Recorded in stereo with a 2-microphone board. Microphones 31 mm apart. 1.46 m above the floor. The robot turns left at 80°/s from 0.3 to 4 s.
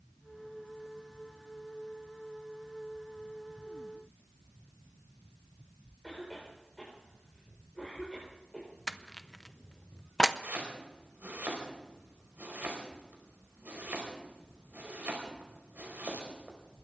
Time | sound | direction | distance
6.0 | a cough | 10° left (ahead or behind) | 5 m
8.9 | crushing | 15° left (ahead or behind) | 0.7 m
10.4 | chopping | 65° right (ahead or behind) | 5 m